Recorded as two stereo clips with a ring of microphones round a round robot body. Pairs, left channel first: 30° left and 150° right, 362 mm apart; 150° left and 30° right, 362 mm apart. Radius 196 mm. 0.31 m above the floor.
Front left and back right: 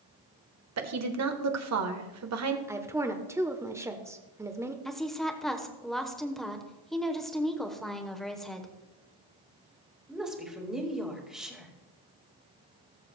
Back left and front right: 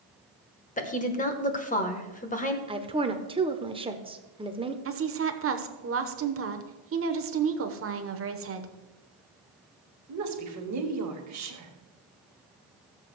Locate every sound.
0.8 s a woman speaking: 150° right, 1.2 m
2.7 s a woman speaking: 80° right, 0.9 m
4.8 s a woman speaking: 60° right, 1.0 m
10.1 s a woman speaking: 60° right, 1.7 m